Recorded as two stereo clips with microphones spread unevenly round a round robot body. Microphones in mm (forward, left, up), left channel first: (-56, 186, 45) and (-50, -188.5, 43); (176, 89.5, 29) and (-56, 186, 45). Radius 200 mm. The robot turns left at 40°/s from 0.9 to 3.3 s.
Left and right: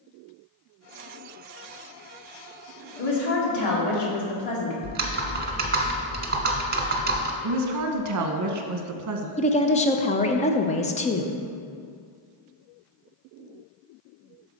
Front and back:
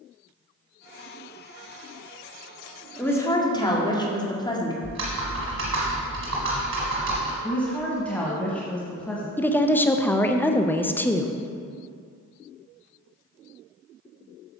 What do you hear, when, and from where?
3.0 s a woman speaking: 65° left, 2.0 m; by 4.7 s 50° left, 2.0 m
4.8 s typing on a keyboard: 155° right, 1.1 m
7.4 s a woman speaking: 105° right, 0.9 m
9.4 s a woman speaking: 40° left, 0.6 m